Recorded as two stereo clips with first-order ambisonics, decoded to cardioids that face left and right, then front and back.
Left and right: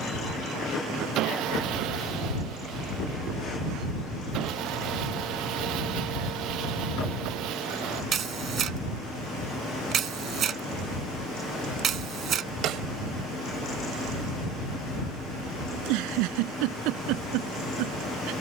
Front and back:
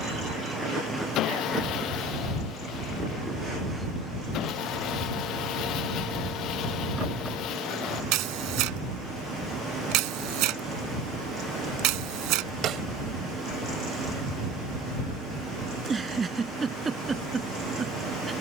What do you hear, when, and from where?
1.1 s sawing: 50° right
8.1 s a camera shutter: 150° right
12.6 s a snare drum: 130° right
15.7 s a giggle: 105° right